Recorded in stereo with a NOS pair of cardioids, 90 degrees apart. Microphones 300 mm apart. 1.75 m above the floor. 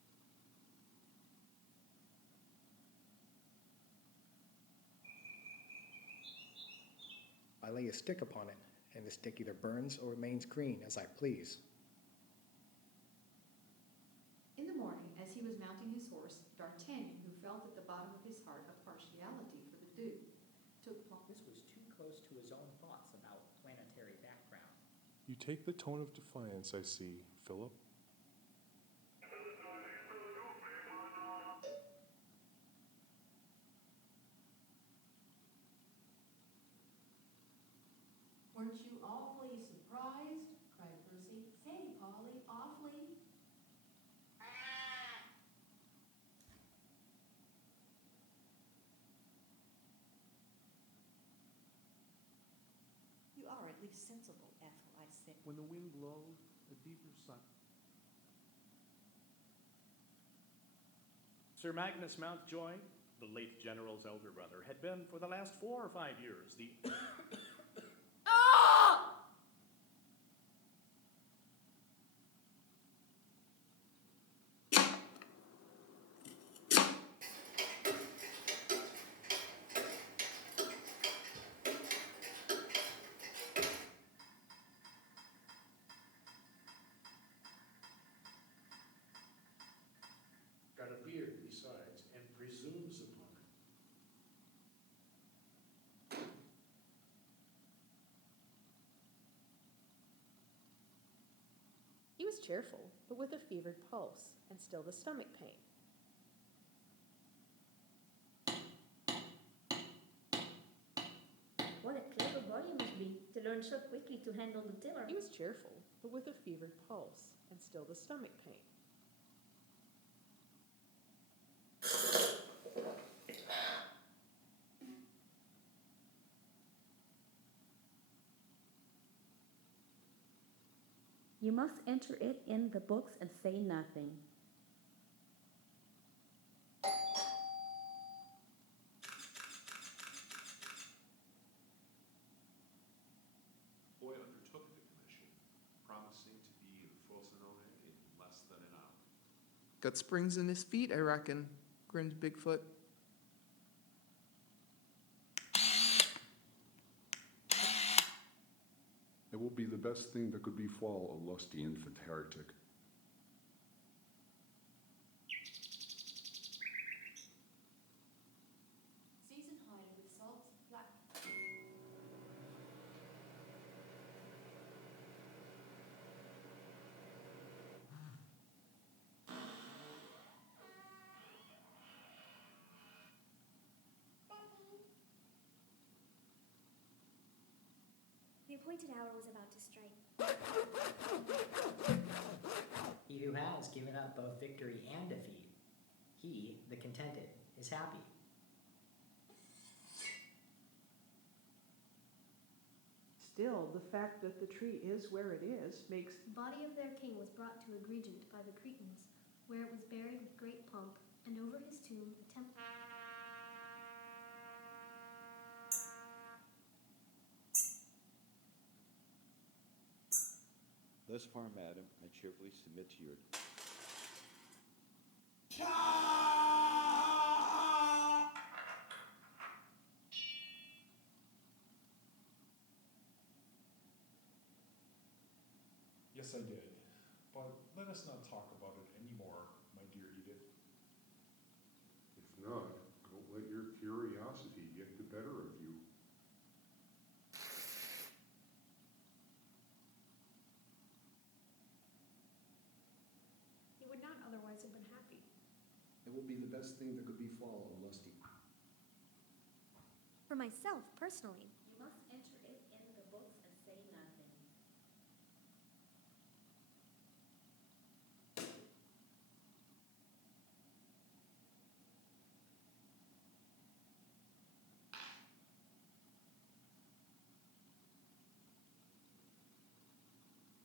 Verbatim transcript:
I lay a stick upon it, and the stick either burns or remains green as I please. In the morning, as he was mounting his horse, D'Artagnan, who felt at the bottom of his heart a partiality for the Duke, took part. This was too close to his own thoughts about planetary background. You take the tone of defiance, I see, Philip. Weren't you awfully surprised? Cried Percy. Say, Polly, awfully. You are at least sensible, Ethel, I say. When the wind blows, a deeper sigh. Sir Magnus Mountjoy, the late general's elder brother, had been for the last four or five years the... got a beard besides, and presumes upon it. He was cheerful, but with a fevered pulse, and still the stomach pain. What a clever boy you must be, to learn so quickly to handle the tiller. He was cheerful, but with a fevered pulse, and still the stomach pain. You must enter it in the books and say nothing. Boy undertook the commission, promising to be in Frosinone in less than an hour. Got springs in his feet, I reckon, grinned Bigfoot. It will be the best thing that could befall a lusty infant heretic. Season highly with salt, black. The appointed hour was about to strike. He who has given up both victory and defeat, he, the contented, is happy. Still, the fact that the tree is where it is makes... The body of their king was brought to Agrigent by the Cretans, where it was buried with great pomp, and over his tomb a temple... Thus far, madam, I cheerfully submit to your... Yes, I did. But let us not talk about it anymore, my dear Edith. If not, don't let your curiosity get the better of you. Would not otherwise have been happy. It will be the best thing that could befall a lusty. For myself, personally, you must enter it in the books and say nothing.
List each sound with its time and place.
5.0 s a bird: 20° right, 3 m
7.6 s a man speaking: 30° left, 0.7 m
14.6 s a woman speaking: 50° right, 3.5 m
21.3 s a man speaking: 40° left, 1.7 m
25.3 s a man speaking: 15° right, 0.5 m
29.2 s singing: 25° right, 4.5 m
31.6 s a cowbell: 45° right, 4 m
38.5 s a woman speaking: 60° right, 6 m
44.4 s a cat meowing: 10° right, 4 m
46.4 s tearing paper: 20° right, 6 m
53.4 s a woman speaking: 20° right, 1.9 m
55.5 s a man speaking: straight ahead, 1.1 m
61.6 s a man speaking: 5° left, 1.5 m
66.8 s a cough: 20° left, 2 m
68.3 s a scream: 60° left, 1.2 m
74.7 s chopping: 55° left, 0.8 m
77.2 s ticking: 25° right, 1.9 m
84.0 s a rattle: 45° right, 4 m
90.8 s a man speaking: 55° right, 5 m
96.1 s a gunshot: 30° right, 1.0 m
102.2 s a woman speaking: 15° right, 0.9 m
108.5 s hammering: 15° right, 2.5 m
111.8 s a woman speaking: 40° right, 2.5 m
115.1 s a woman speaking: 20° right, 0.7 m
121.8 s a gasp: 30° right, 3 m
124.8 s a snare drum: 35° right, 4 m
131.4 s a woman speaking: 50° right, 0.5 m
136.8 s a doorbell: 20° right, 3.5 m
139.0 s a camera shutter: straight ahead, 2.5 m
144.0 s a man speaking: 60° right, 3 m
149.8 s a woman speaking: 55° left, 0.5 m
155.4 s a camera shutter: 20° left, 0.6 m
159.3 s a man speaking: 5° left, 1.2 m
165.3 s a bird: 20° right, 1.2 m
169.2 s a woman speaking: 65° right, 3.5 m
171.1 s a microwave: 60° right, 5 m
177.9 s a phone buzzing: 55° left, 1.4 m
179.3 s a cupboard door: 65° right, 3 m
184.3 s a child speaking: 15° right, 5 m
188.5 s a woman speaking: 30° right, 1.5 m
190.2 s scissors: 65° left, 0.7 m
193.1 s a man speaking: 40° left, 2 m
199.3 s cutlery clinking: 15° left, 3 m
203.2 s a woman speaking: 65° right, 1.0 m
206.3 s a woman speaking: 60° left, 2 m
212.6 s a trumpet: 50° right, 2 m
215.7 s hammering: 20° right, 3 m
221.1 s a man speaking: 20° right, 0.8 m
223.3 s crushing: straight ahead, 1.1 m
225.5 s a scream: 20° left, 3 m
228.3 s keys jangling: 65° right, 3.5 m
230.1 s a bell: 70° right, 6 m
236.1 s a man speaking: 25° left, 3 m
242.2 s a man speaking: 10° right, 4 m
247.3 s tearing paper: 10° right, 1.1 m
253.8 s a woman speaking: 55° left, 1.9 m
256.1 s a man speaking: 30° right, 2.5 m
258.2 s a whoosh: 65° right, 4 m
260.3 s a woman speaking: 55° right, 0.6 m
261.6 s a woman speaking: 45° right, 4.5 m
268.4 s a pop: 70° left, 1.4 m
274.9 s a dropped coin: 65° right, 3.5 m